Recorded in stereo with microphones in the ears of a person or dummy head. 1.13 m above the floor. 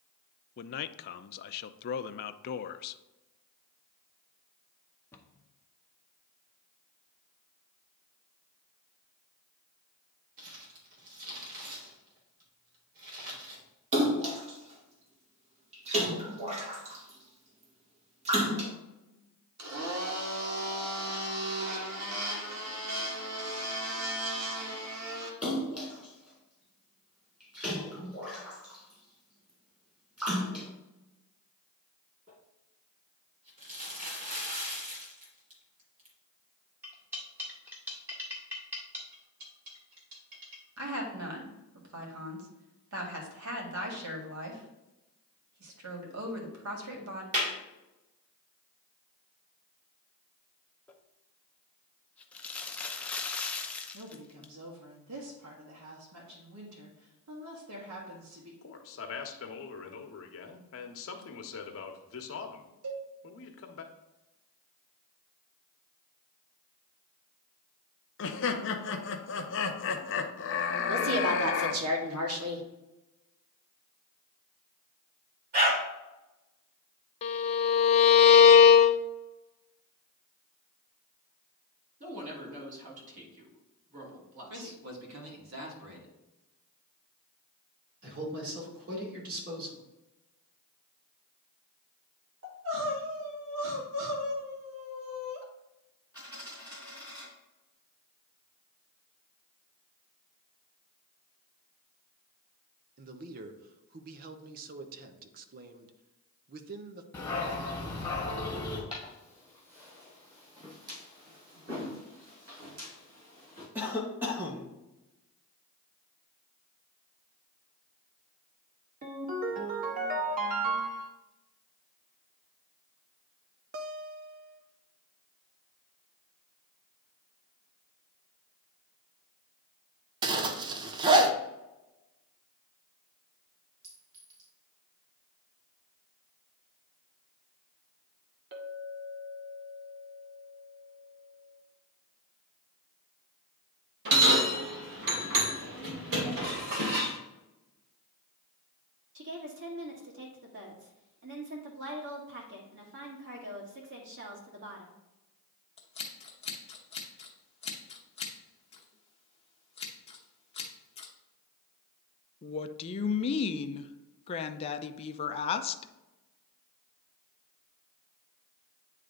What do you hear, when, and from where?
0.6 s a man speaking: 50° left (ahead or behind), 0.5 m
5.1 s a cupboard door: 15° left (ahead or behind), 0.7 m
10.4 s crumpling: 45° right (ahead or behind), 2.5 m
13.9 s a splash: 30° right (ahead or behind), 1.5 m
19.6 s a blender: 80° right, 1.8 m
25.4 s a splash: 5° right (ahead or behind), 3 m
32.3 s crumpling: 40° right (ahead or behind), 1.9 m
36.8 s cutlery clinking: 10° right (ahead or behind), 1.7 m
39.1 s cutlery clinking: 50° right (ahead or behind), 2.5 m
40.8 s a woman speaking: 80° right, 1.9 m
47.3 s a clap: 40° right (ahead or behind), 1.9 m
50.9 s crumpling: 10° left (ahead or behind), 0.7 m
53.9 s a woman speaking: 80° right, 1.5 m
58.6 s a man speaking: 65° left (ahead or behind), 1.0 m
62.8 s a cowbell: 75° right (ahead or behind), 1.6 m
68.2 s laughter: 55° left (ahead or behind), 1.0 m
70.9 s a woman speaking: 75° right (ahead or behind), 1.8 m
75.5 s a dog barking: 45° right (ahead or behind), 1.6 m
77.2 s a violin: 35° left (ahead or behind), 0.5 m
82.0 s a woman speaking: 40° right (ahead or behind), 3 m
84.5 s a man speaking: 70° right (ahead or behind), 1.8 m
88.0 s a man speaking: 50° right (ahead or behind), 3 m
92.4 s crying: 65° right (ahead or behind), 2 m
96.1 s a dropped coin: 20° right (ahead or behind), 3 m
103.0 s a man speaking: 45° right (ahead or behind), 0.6 m
107.1 s a dog barking: 15° left (ahead or behind), 1.7 m
108.9 s footsteps: 5° right (ahead or behind), 2 m; by 113.7 s 35° right (ahead or behind), 4.5 m
113.8 s a cough: 10° right (ahead or behind), 0.8 m
119.0 s a ringtone: 40° right (ahead or behind), 1.0 m
123.7 s a guitar: 45° right (ahead or behind), 0.5 m
130.2 s a zipper: 20° right (ahead or behind), 0.6 m
133.8 s a clink: 40° right (ahead or behind), 3 m
138.5 s a clink: 50° right (ahead or behind), 1.3 m
144.1 s a bell: 60° right (ahead or behind), 1.9 m
146.4 s dishes clattering: 45° right (ahead or behind), 1.5 m
149.2 s a woman speaking: 55° right (ahead or behind), 1.6 m
155.8 s scissors: 30° left (ahead or behind), 0.8 m
162.4 s a woman speaking: 30° left (ahead or behind), 0.5 m